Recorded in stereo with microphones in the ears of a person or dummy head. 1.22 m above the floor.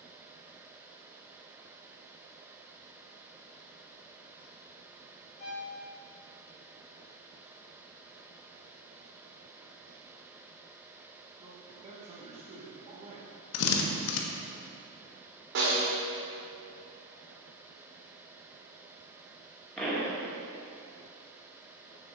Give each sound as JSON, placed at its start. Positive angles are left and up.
{"t": 5.4, "sound": "a violin", "side_deg": 30, "distance_m": 1.4}
{"t": 11.4, "sound": "a man speaking", "side_deg": -35, "distance_m": 1.6}
{"t": 13.5, "sound": "a drill", "side_deg": 75, "distance_m": 0.8}
{"t": 15.6, "sound": "a snare drum", "side_deg": -60, "distance_m": 1.5}
{"t": 19.8, "sound": "a pop", "side_deg": 5, "distance_m": 1.6}